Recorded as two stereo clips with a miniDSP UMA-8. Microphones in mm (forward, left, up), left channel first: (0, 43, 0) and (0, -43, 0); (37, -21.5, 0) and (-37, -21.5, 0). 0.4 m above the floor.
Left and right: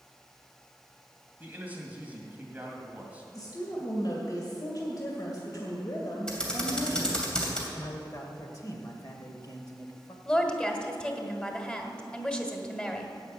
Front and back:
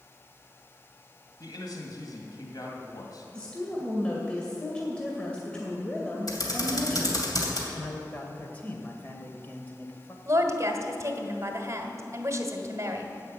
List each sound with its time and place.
1.4 s a man speaking: 20° right, 2.5 m
3.3 s a woman speaking: 75° left, 2 m
6.3 s typing on a keyboard: 10° left, 2.5 m
7.7 s a man speaking: 60° left, 1.8 m
10.2 s a woman speaking: 165° left, 1.5 m